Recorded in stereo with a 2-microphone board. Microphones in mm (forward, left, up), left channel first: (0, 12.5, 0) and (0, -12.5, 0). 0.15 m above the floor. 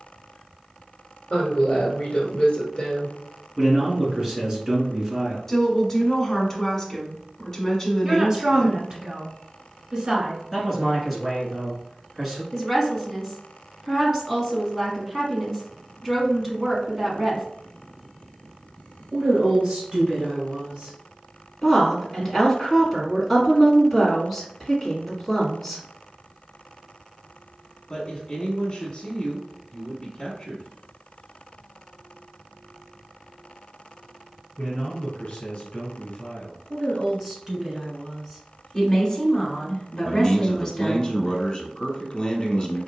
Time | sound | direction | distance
1.3 | a woman speaking | 40° left (ahead or behind) | 1.5 m
3.6 | a man speaking | 15° right (ahead or behind) | 2 m
5.5 | a woman speaking | 20° left (ahead or behind) | 1.1 m
8.0 | a woman speaking | 20° right (ahead or behind) | 1.3 m
10.5 | a man speaking | centre (ahead or behind) | 1.5 m
12.5 | a woman speaking | centre (ahead or behind) | 1.6 m
19.1 | a woman speaking | 35° right (ahead or behind) | 1.9 m
21.6 | a woman speaking | 5° left (ahead or behind) | 1.8 m
27.9 | a woman speaking | 25° left (ahead or behind) | 1.1 m
34.6 | a man speaking | 45° left (ahead or behind) | 1.8 m
36.7 | a woman speaking | 10° right (ahead or behind) | 1.3 m
38.7 | a woman speaking | 15° left (ahead or behind) | 1.3 m
40.0 | a man speaking | 35° left (ahead or behind) | 1.2 m